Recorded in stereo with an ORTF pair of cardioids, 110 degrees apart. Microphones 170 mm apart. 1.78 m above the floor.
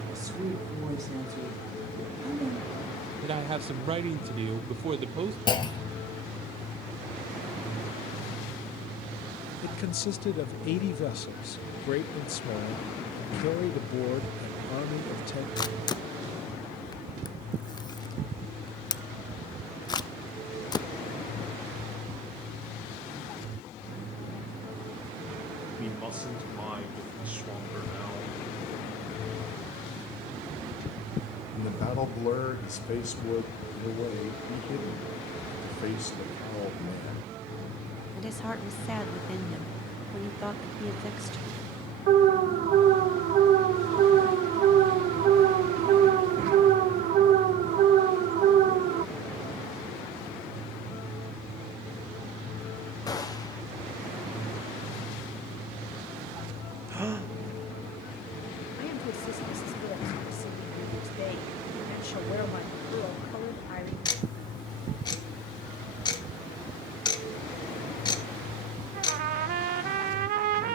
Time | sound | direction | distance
0.1 | a woman speaking | 20° right | 4 m
3.2 | a man speaking | 35° right | 0.7 m
5.5 | a clunk | 25° left | 0.8 m
9.6 | a man speaking | 70° left | 0.5 m
15.6 | a camera shutter | 25° left | 0.6 m
25.8 | a man speaking | 10° right | 2.5 m
31.6 | a man speaking | 45° left | 1.6 m
38.2 | a woman speaking | straight ahead | 0.9 m
42.1 | an alarm | 55° right | 0.6 m
53.1 | a gunshot | 20° left | 1.2 m
56.9 | a gasp | 15° right | 1.2 m
58.8 | a woman speaking | 65° left | 1.3 m
64.0 | ticking | 25° left | 1.4 m
68.9 | a trumpet | 60° right | 0.6 m